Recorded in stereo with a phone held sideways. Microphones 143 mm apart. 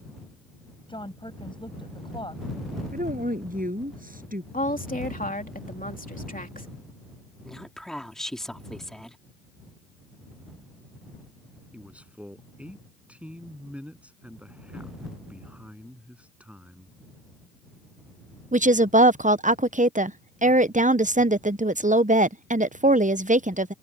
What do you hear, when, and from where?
0.9 s a woman speaking: 35° left (ahead or behind)
2.9 s a woman speaking: 80° right
4.5 s a woman speaking: 75° left (ahead or behind)
7.4 s a woman speaking: 5° left (ahead or behind)
11.7 s a man speaking: 10° right (ahead or behind)
18.5 s a woman speaking: 60° right (ahead or behind)